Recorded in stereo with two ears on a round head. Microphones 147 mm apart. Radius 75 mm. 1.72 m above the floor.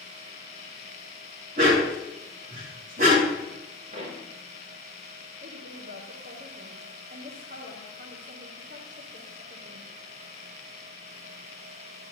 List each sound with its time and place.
1.6 s a dog barking: 50° right (ahead or behind), 6.5 m
3.9 s a pop: 45° right (ahead or behind), 2.5 m
5.4 s a woman speaking: 55° right (ahead or behind), 3 m